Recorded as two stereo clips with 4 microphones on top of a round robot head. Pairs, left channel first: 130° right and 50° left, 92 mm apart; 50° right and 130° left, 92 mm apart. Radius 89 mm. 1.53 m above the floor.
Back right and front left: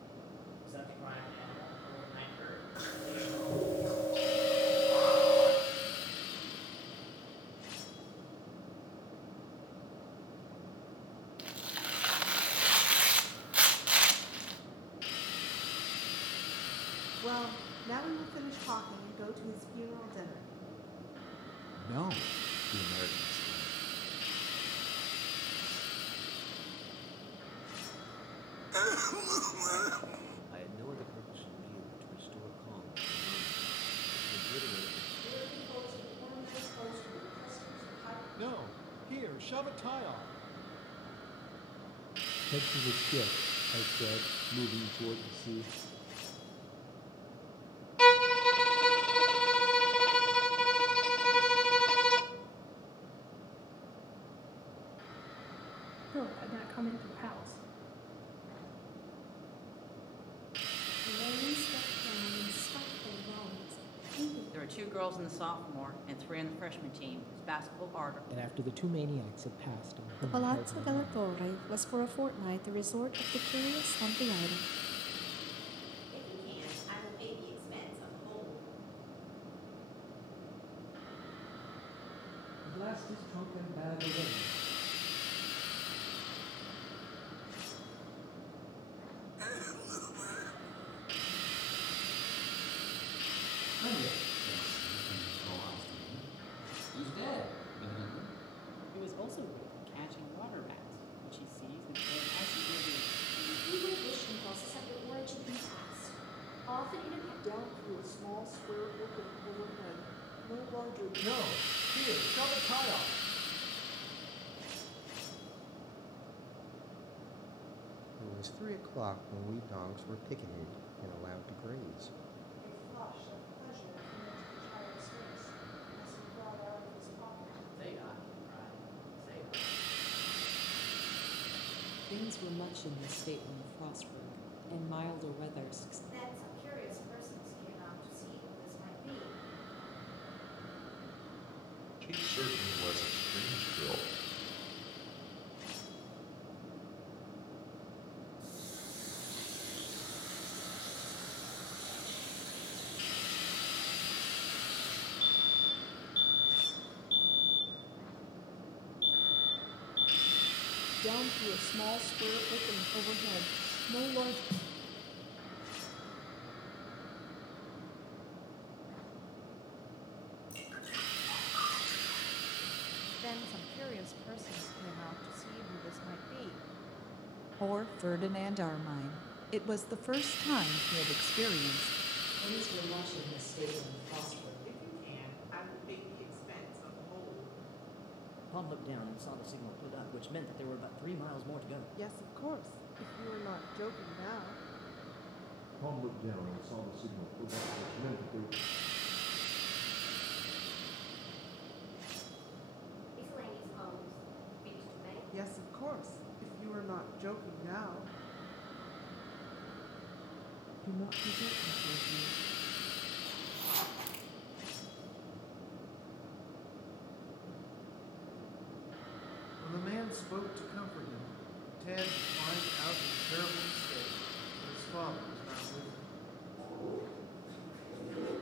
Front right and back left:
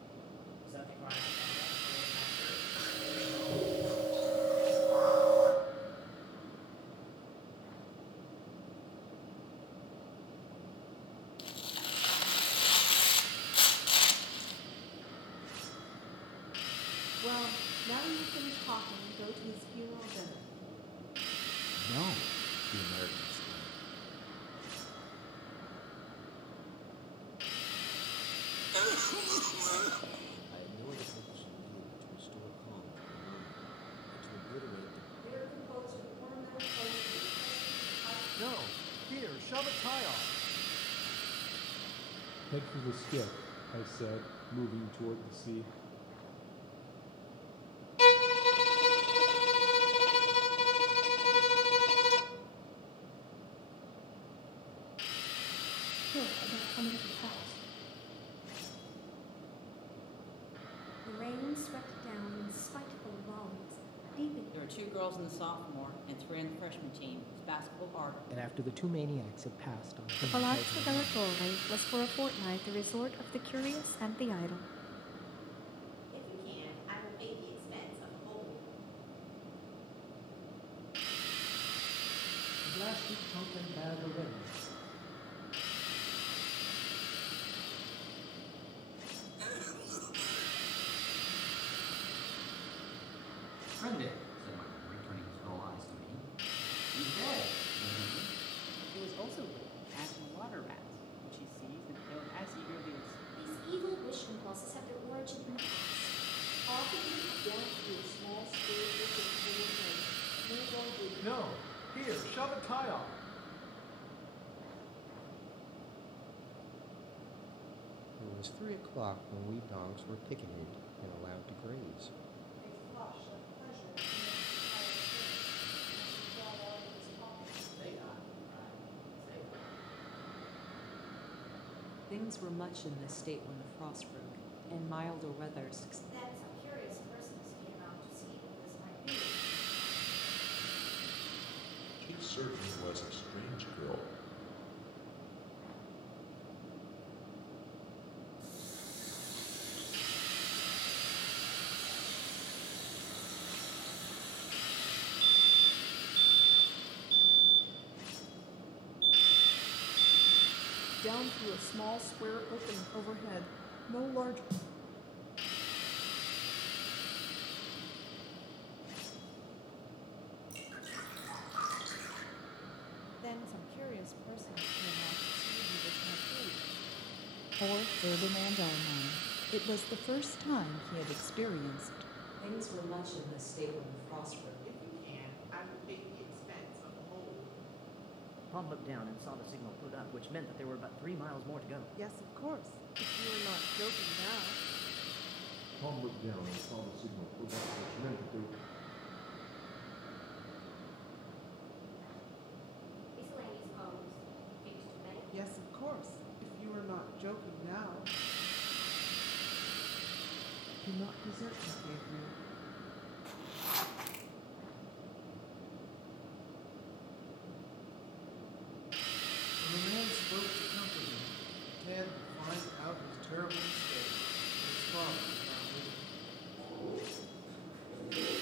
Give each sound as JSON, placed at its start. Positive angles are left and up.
{"t": 0.6, "sound": "a man speaking", "azimuth_deg": 100, "distance_m": 6.0}
{"t": 2.8, "sound": "chewing", "azimuth_deg": 170, "distance_m": 9.5}
{"t": 11.4, "sound": "tearing paper", "azimuth_deg": -25, "distance_m": 1.0}
{"t": 17.2, "sound": "a woman speaking", "azimuth_deg": 105, "distance_m": 1.4}
{"t": 21.8, "sound": "a man speaking", "azimuth_deg": 100, "distance_m": 0.7}
{"t": 28.7, "sound": "a cough", "azimuth_deg": 110, "distance_m": 0.9}
{"t": 30.5, "sound": "a man speaking", "azimuth_deg": -20, "distance_m": 1.2}
{"t": 35.2, "sound": "a woman speaking", "azimuth_deg": 75, "distance_m": 7.5}
{"t": 38.4, "sound": "a man speaking", "azimuth_deg": 65, "distance_m": 1.0}
{"t": 42.5, "sound": "a man speaking", "azimuth_deg": -80, "distance_m": 0.7}
{"t": 48.0, "sound": "a violin", "azimuth_deg": -45, "distance_m": 0.6}
{"t": 56.1, "sound": "a woman speaking", "azimuth_deg": -15, "distance_m": 2.0}
{"t": 61.0, "sound": "a woman speaking", "azimuth_deg": 25, "distance_m": 2.0}
{"t": 64.5, "sound": "a woman speaking", "azimuth_deg": -30, "distance_m": 1.6}
{"t": 68.3, "sound": "a man speaking", "azimuth_deg": 40, "distance_m": 0.6}
{"t": 70.2, "sound": "a woman speaking", "azimuth_deg": 20, "distance_m": 0.6}
{"t": 76.1, "sound": "a woman speaking", "azimuth_deg": 90, "distance_m": 6.5}
{"t": 82.7, "sound": "a man speaking", "azimuth_deg": 40, "distance_m": 2.5}
{"t": 89.4, "sound": "a cough", "azimuth_deg": 115, "distance_m": 1.6}
{"t": 93.8, "sound": "a man speaking", "azimuth_deg": -160, "distance_m": 3.0}
{"t": 98.9, "sound": "a man speaking", "azimuth_deg": -130, "distance_m": 1.1}
{"t": 103.4, "sound": "a woman speaking", "azimuth_deg": 155, "distance_m": 4.5}
{"t": 107.4, "sound": "a woman speaking", "azimuth_deg": -55, "distance_m": 1.3}
{"t": 111.2, "sound": "a man speaking", "azimuth_deg": 20, "distance_m": 2.5}
{"t": 118.2, "sound": "a man speaking", "azimuth_deg": 105, "distance_m": 0.9}
{"t": 122.6, "sound": "a woman speaking", "azimuth_deg": 100, "distance_m": 8.5}
{"t": 127.8, "sound": "a man speaking", "azimuth_deg": 150, "distance_m": 5.0}
{"t": 132.1, "sound": "a woman speaking", "azimuth_deg": -135, "distance_m": 1.3}
{"t": 136.1, "sound": "a woman speaking", "azimuth_deg": 125, "distance_m": 8.0}
{"t": 142.0, "sound": "a man speaking", "azimuth_deg": -25, "distance_m": 2.5}
{"t": 148.4, "sound": "a running tap", "azimuth_deg": 95, "distance_m": 6.5}
{"t": 155.2, "sound": "a fire alarm", "azimuth_deg": -170, "distance_m": 2.0}
{"t": 161.0, "sound": "a woman speaking", "azimuth_deg": 15, "distance_m": 0.9}
{"t": 164.5, "sound": "a snare drum", "azimuth_deg": 160, "distance_m": 2.0}
{"t": 170.5, "sound": "dripping", "azimuth_deg": 160, "distance_m": 8.0}
{"t": 173.2, "sound": "a woman speaking", "azimuth_deg": -35, "distance_m": 0.7}
{"t": 177.6, "sound": "a woman speaking", "azimuth_deg": -35, "distance_m": 0.7}
{"t": 182.4, "sound": "a woman speaking", "azimuth_deg": 70, "distance_m": 8.0}
{"t": 184.6, "sound": "a woman speaking", "azimuth_deg": 170, "distance_m": 6.0}
{"t": 188.5, "sound": "a man speaking", "azimuth_deg": -155, "distance_m": 1.1}
{"t": 192.0, "sound": "a woman speaking", "azimuth_deg": -175, "distance_m": 0.5}
{"t": 195.8, "sound": "a man speaking", "azimuth_deg": 85, "distance_m": 1.3}
{"t": 197.5, "sound": "a door slam", "azimuth_deg": 100, "distance_m": 8.5}
{"t": 203.1, "sound": "a woman speaking", "azimuth_deg": 155, "distance_m": 8.0}
{"t": 205.3, "sound": "a woman speaking", "azimuth_deg": 110, "distance_m": 1.9}
{"t": 210.8, "sound": "a woman speaking", "azimuth_deg": -155, "distance_m": 0.8}
{"t": 213.2, "sound": "a zipper", "azimuth_deg": 40, "distance_m": 1.9}
{"t": 219.6, "sound": "a man speaking", "azimuth_deg": 160, "distance_m": 2.5}
{"t": 226.6, "sound": "a toilet flushing", "azimuth_deg": 105, "distance_m": 8.0}